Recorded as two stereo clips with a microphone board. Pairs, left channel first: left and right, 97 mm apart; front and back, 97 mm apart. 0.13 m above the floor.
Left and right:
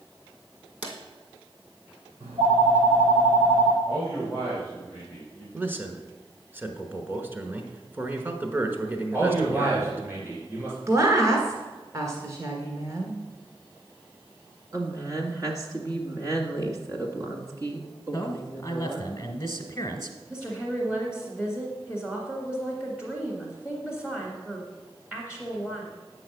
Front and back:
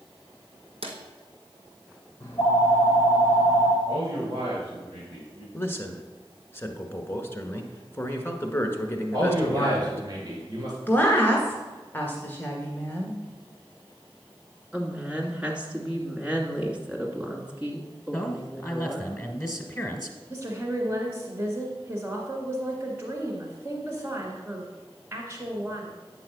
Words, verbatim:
All your lives it may be. Listen, said Popopo sternly, for he felt the birds were getting the best of him. All your lives it may be. You must... Glass? asked the Shaggy Man. A man has to be manly, said Oblonsky. No, I left them, and this appearance... Mister Henry Lennox's visit, his offer was like a dream, a thing beside her actual life.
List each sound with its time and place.
0.8 s a drawer: 165° right, 2 m
2.2 s a phone ringing: 65° right, 3 m
3.9 s a man speaking: 145° right, 4.5 m
5.5 s a man speaking: 40° right, 1.2 m
9.1 s a man speaking: 150° right, 2.5 m
10.9 s a woman speaking: 55° right, 1.5 m
14.7 s a woman speaking: 110° right, 1.7 m
18.1 s a man speaking: 55° left, 1.3 m
20.3 s a woman speaking: 155° right, 1.7 m